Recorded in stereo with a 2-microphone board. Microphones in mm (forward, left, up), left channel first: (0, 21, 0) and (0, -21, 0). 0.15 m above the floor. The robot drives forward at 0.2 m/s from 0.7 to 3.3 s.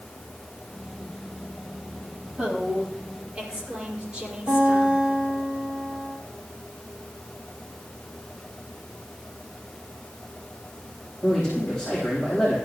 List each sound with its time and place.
2.4 s a woman speaking: 25° right (ahead or behind), 4.5 m; by 5.0 s 20° right (ahead or behind), 4.5 m
4.5 s a guitar: 25° right (ahead or behind), 4 m
11.2 s a man speaking: 15° left (ahead or behind), 6.5 m